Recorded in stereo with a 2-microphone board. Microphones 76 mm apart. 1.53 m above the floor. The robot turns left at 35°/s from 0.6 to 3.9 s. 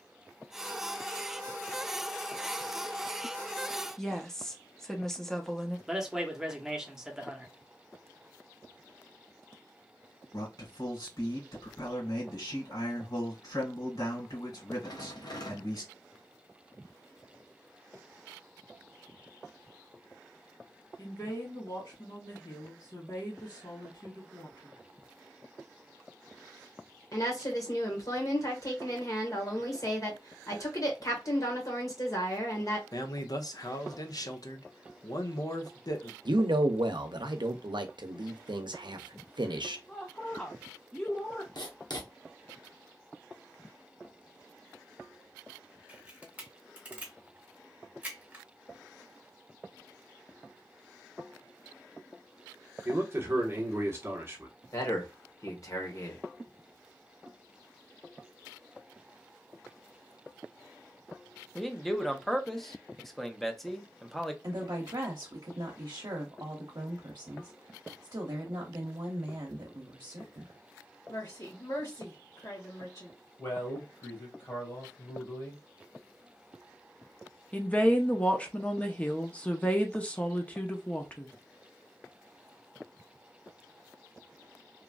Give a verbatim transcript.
Yes, said Missus Evelyn. Let us wait with resignation, said the hunter. Brought to full speed, the propeller made the sheet iron hull tremble down to its rivets, and we... In vain the watchmen on the hill surveyed the solitude of water. And as to this new employment I've taken in hand, I'll only say that I took it at Captain Donathorne's desire, and that... Family thus housed and sheltered, one more bit... You know well that I don't like to leave things half-finished. Aha! You are... He looked at her in angry astonishment. Better, he interrogated. We didn't do it on purpose, explained Betsy, and Polly... And though by dress we could not be sure of all the grown persons, still there had not been one man that we were certain. Mercy, mercy, cried the merchant. Well, breathed Karloff moodily. In vain the watchman on the hill surveyed the solitude of water.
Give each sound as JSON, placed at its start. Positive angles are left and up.
{"t": 4.0, "sound": "a woman speaking", "side_deg": 5, "distance_m": 0.7}
{"t": 5.9, "sound": "a man speaking", "side_deg": -10, "distance_m": 0.9}
{"t": 10.3, "sound": "a man speaking", "side_deg": 55, "distance_m": 2.0}
{"t": 14.8, "sound": "a rattle", "side_deg": 60, "distance_m": 0.8}
{"t": 21.0, "sound": "a woman speaking", "side_deg": 55, "distance_m": 2.0}
{"t": 27.1, "sound": "a woman speaking", "side_deg": 45, "distance_m": 1.4}
{"t": 32.9, "sound": "a man speaking", "side_deg": 55, "distance_m": 0.6}
{"t": 36.2, "sound": "a man speaking", "side_deg": -75, "distance_m": 0.6}
{"t": 39.9, "sound": "a woman speaking", "side_deg": 10, "distance_m": 0.5}
{"t": 41.5, "sound": "writing", "side_deg": 65, "distance_m": 0.9}
{"t": 45.9, "sound": "a camera shutter", "side_deg": -20, "distance_m": 1.2}
{"t": 52.9, "sound": "a man speaking", "side_deg": -35, "distance_m": 1.2}
{"t": 54.7, "sound": "a man speaking", "side_deg": 45, "distance_m": 1.4}
{"t": 61.5, "sound": "a man speaking", "side_deg": 0, "distance_m": 0.6}
{"t": 64.4, "sound": "a woman speaking", "side_deg": -60, "distance_m": 0.7}
{"t": 71.1, "sound": "a woman speaking", "side_deg": 60, "distance_m": 1.3}
{"t": 73.4, "sound": "a man speaking", "side_deg": 35, "distance_m": 1.4}
{"t": 77.5, "sound": "a woman speaking", "side_deg": 20, "distance_m": 0.5}